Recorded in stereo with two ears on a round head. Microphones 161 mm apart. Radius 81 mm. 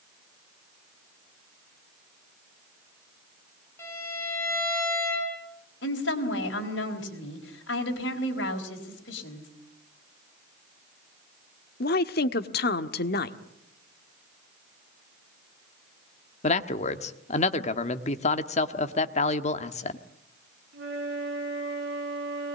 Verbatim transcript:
In some way unknown to me, I had apparently roused his suspicions. Why think of Tom tonight? But afterwards, another government bethought itself of that valuable asset.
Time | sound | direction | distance
3.8 | a violin | 15° left (ahead or behind) | 7 m
5.8 | a woman speaking | 70° left (ahead or behind) | 4 m
11.8 | a woman speaking | 60° left (ahead or behind) | 1.3 m
16.4 | a man speaking | 40° left (ahead or behind) | 1.3 m
20.7 | a flute | 65° right (ahead or behind) | 4.5 m